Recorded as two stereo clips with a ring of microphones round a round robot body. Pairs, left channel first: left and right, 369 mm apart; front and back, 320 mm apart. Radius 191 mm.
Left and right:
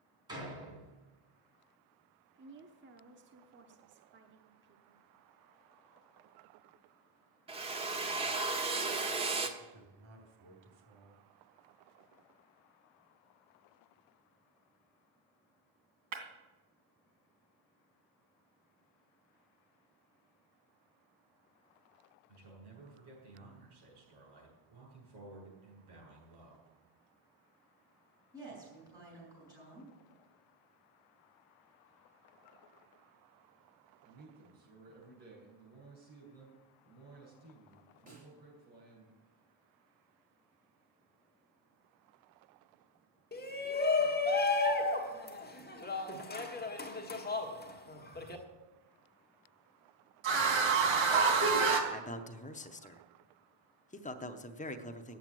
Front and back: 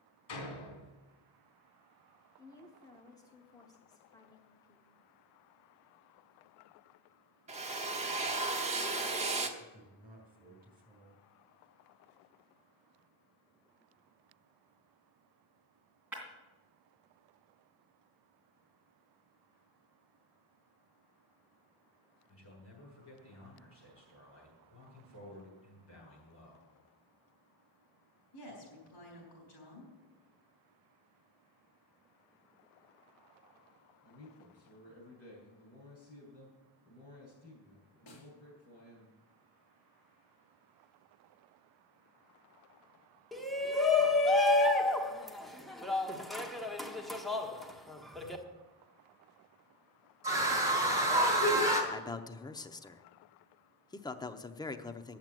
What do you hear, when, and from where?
0.3 s a door slam: 10° right, 3 m
2.4 s a woman speaking: 70° right, 1.0 m
7.5 s a drill: 145° right, 1.2 m
9.6 s a man speaking: 115° right, 3 m
16.1 s breaking glass: 95° right, 2.5 m
22.3 s a man speaking: 60° right, 8 m
28.3 s a woman speaking: 10° right, 5.5 m
34.0 s a man speaking: 70° right, 7.5 m
38.1 s a snare drum: 20° right, 4.5 m
43.3 s a shout: 90° left, 1.4 m
50.2 s a scream: 100° right, 3.5 m
51.9 s a man speaking: 60° left, 0.7 m